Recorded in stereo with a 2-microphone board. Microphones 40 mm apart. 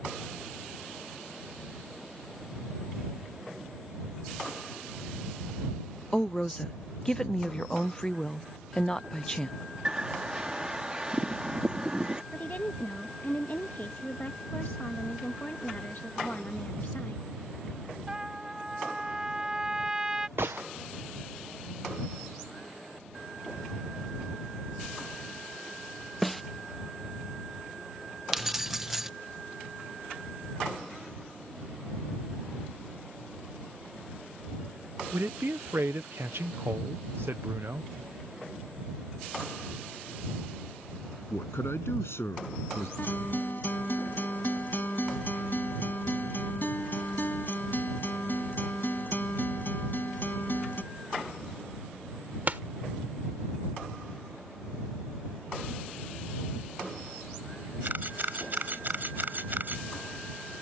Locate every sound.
6.1 s a woman speaking: 15° left (ahead or behind)
9.8 s a bird: 20° right (ahead or behind)
12.3 s a woman speaking: 45° left (ahead or behind)
18.1 s a trumpet: 15° right (ahead or behind)
20.4 s a gunshot: 70° right (ahead or behind)
26.2 s a snare drum: 5° left (ahead or behind)
28.3 s keys jangling: 10° right (ahead or behind)
35.1 s a man speaking: 70° right (ahead or behind)
41.3 s a man speaking: 80° left
43.0 s a guitar: 55° left (ahead or behind)
52.5 s a pop: 45° right (ahead or behind)
57.8 s a camera shutter: 50° right (ahead or behind)